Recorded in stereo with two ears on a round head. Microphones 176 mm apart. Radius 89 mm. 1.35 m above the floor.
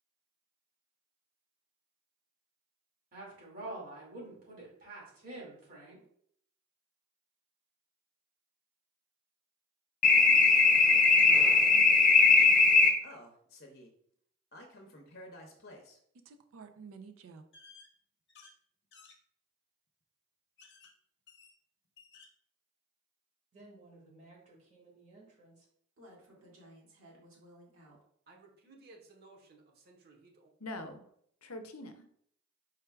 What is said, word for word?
After all, I wouldn't put it past him, Frank. Oh, said he. I come from Paradise Place. He took part in Mini Joe. Then one of the Magter came in the entrance. Blood from the giant's head was welling out. I repudiate the notion of central heat. No, Trotina.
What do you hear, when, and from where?
3.1 s a woman speaking: 45° right (ahead or behind), 2.5 m
10.0 s an alarm: 40° left (ahead or behind), 0.6 m
13.0 s a man speaking: 55° left (ahead or behind), 0.7 m
16.1 s a woman speaking: 75° right (ahead or behind), 0.5 m
17.5 s a squeak: 60° left (ahead or behind), 0.7 m
23.5 s a woman speaking: 35° right (ahead or behind), 2.0 m
26.0 s a woman speaking: 80° right, 2 m
28.3 s a man speaking: 50° right (ahead or behind), 1.1 m
30.6 s a woman speaking: 75° left (ahead or behind), 0.5 m